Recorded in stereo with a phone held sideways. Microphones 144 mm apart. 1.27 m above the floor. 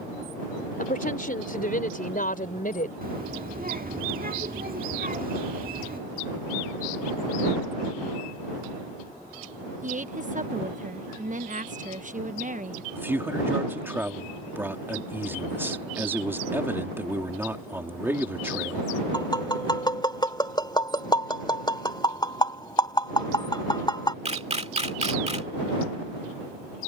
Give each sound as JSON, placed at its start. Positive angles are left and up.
{"t": 0.8, "sound": "a woman speaking", "side_deg": 70}
{"t": 3.0, "sound": "a child speaking", "side_deg": -70}
{"t": 9.8, "sound": "a woman speaking", "side_deg": -55}
{"t": 12.9, "sound": "a man speaking", "side_deg": -15}
{"t": 19.1, "sound": "tapping", "side_deg": 30}
{"t": 24.2, "sound": "a camera shutter", "side_deg": -45}